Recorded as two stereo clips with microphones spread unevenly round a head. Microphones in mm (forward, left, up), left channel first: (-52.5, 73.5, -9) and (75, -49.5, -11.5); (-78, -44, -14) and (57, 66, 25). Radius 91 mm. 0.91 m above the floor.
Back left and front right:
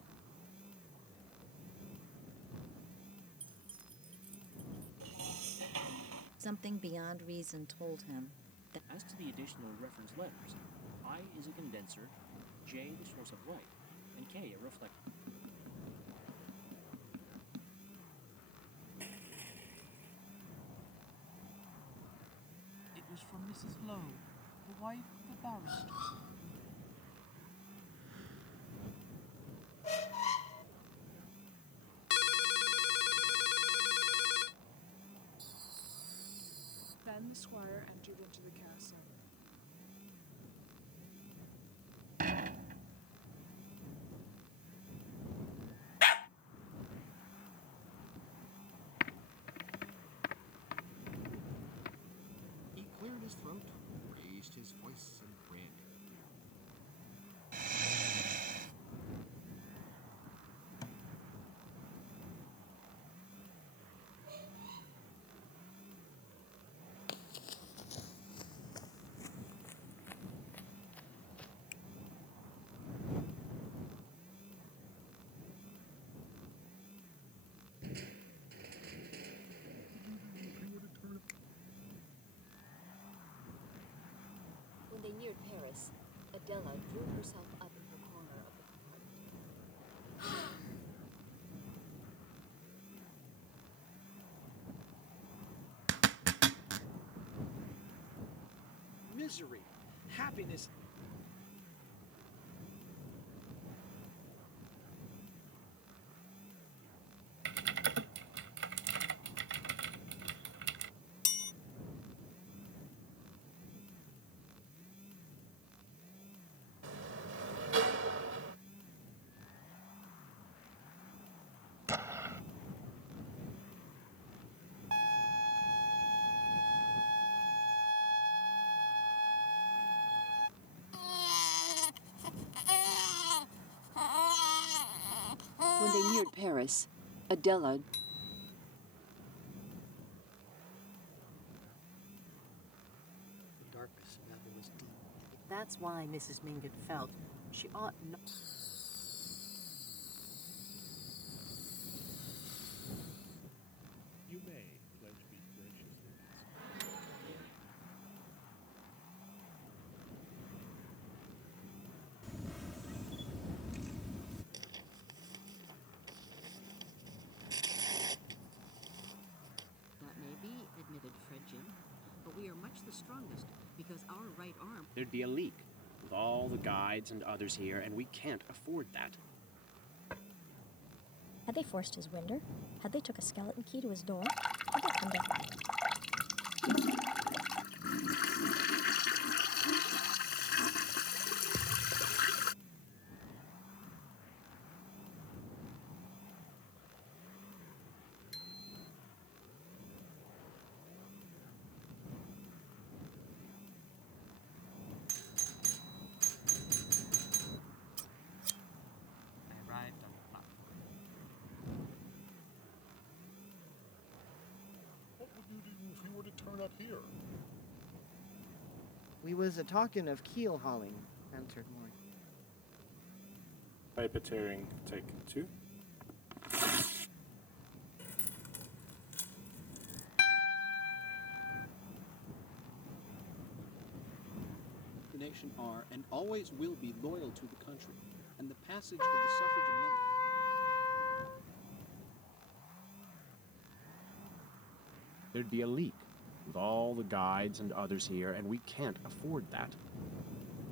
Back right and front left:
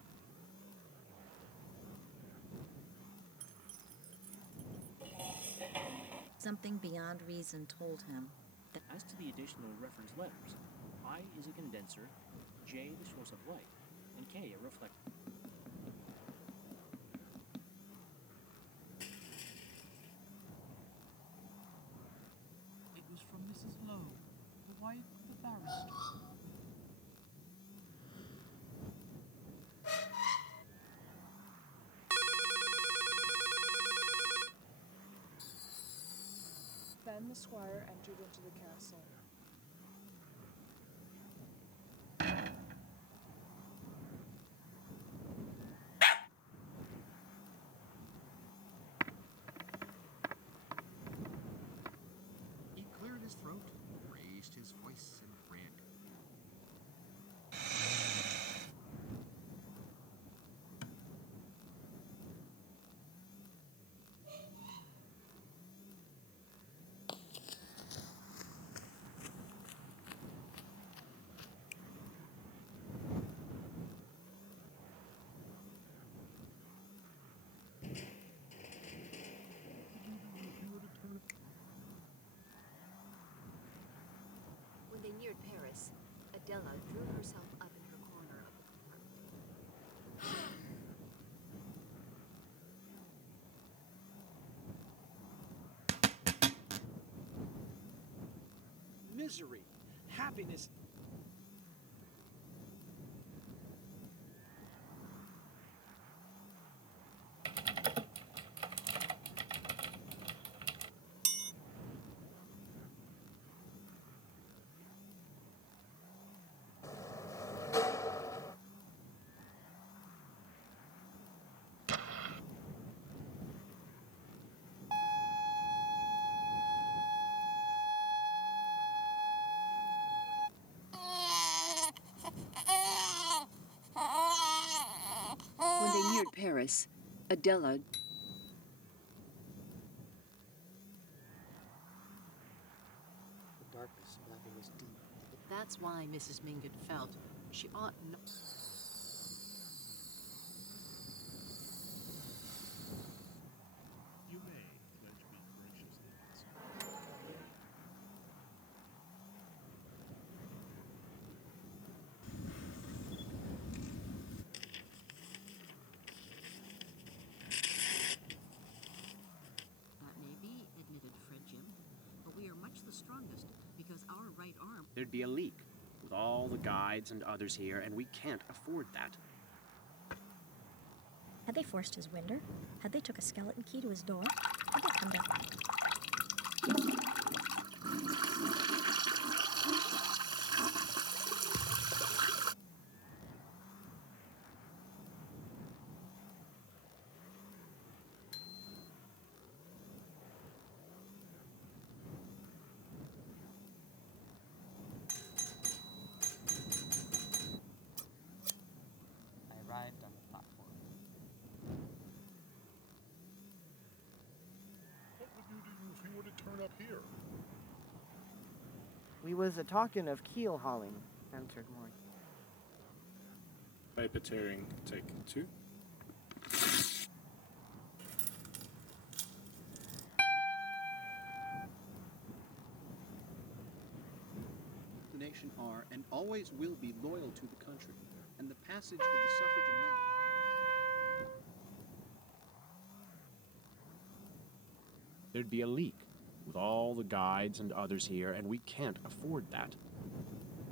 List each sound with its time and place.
3.4 s keys jangling: 20° left
5.0 s dishes clattering: 40° right
6.4 s a woman speaking: straight ahead
8.9 s a man speaking: 5° right
15.1 s tapping: 45° right
19.0 s crushing: 125° right
22.9 s a woman speaking: 45° left
25.6 s a squeak: 150° left
27.7 s a whoosh: 70° right
29.8 s a squeak: 170° right
32.1 s a ringtone: 115° left
35.4 s laughter: 110° right
37.0 s a woman speaking: 35° right
42.2 s dishes clattering: straight ahead
46.0 s a dog barking: 175° left
49.0 s typing on a keyboard: 105° left
52.8 s a man speaking: 15° left
57.5 s snoring: straight ahead
60.8 s a thud: 150° right
64.2 s a squeak: 5° right
67.1 s running footsteps: 150° left; by 71.5 s 140° right
71.7 s a finger snap: 165° left
77.8 s crushing: 85° right
79.8 s a man speaking: 15° right
81.3 s a finger snap: straight behind
84.9 s a woman speaking: 15° left
90.2 s a gasp: straight behind
95.9 s a zipper: 20° right
99.0 s a man speaking: 95° left
107.5 s typing on a keyboard: 25° right
111.2 s a chime: 95° left
116.8 s a sliding door: 60° right
121.9 s an explosion: 30° left
124.9 s a violin: 35° right
130.9 s a baby crying: 125° left
135.8 s a woman speaking: 105° right
137.9 s a bicycle bell: 170° right
143.6 s a man speaking: 150° left
145.5 s a woman speaking: 35° left
148.3 s laughter: 115° left
154.3 s a man speaking: 145° right
156.6 s a microwave: 40° right
162.2 s a camera shutter: 135° right
164.5 s tearing paper: 115° right
170.0 s a woman speaking: 135° right
175.0 s a man speaking: straight ahead
180.1 s a drawer: 125° right
181.5 s a woman speaking: 70° left
184.2 s dripping: 135° right
186.6 s a toilet flushing: 100° left
191.5 s a thud: 115° right
198.3 s a bicycle bell: 135° right
205.1 s a doorbell: 45° right
208.0 s scissors: 35° right
209.5 s a man speaking: 150° left
215.2 s a man speaking: 75° left
219.2 s a man speaking: 155° left
224.0 s tearing paper: 120° right
228.0 s keys jangling: 60° left
230.2 s a piano: 135° left
235.1 s a man speaking: 80° left
239.0 s a trumpet: 80° left
245.3 s a man speaking: 15° right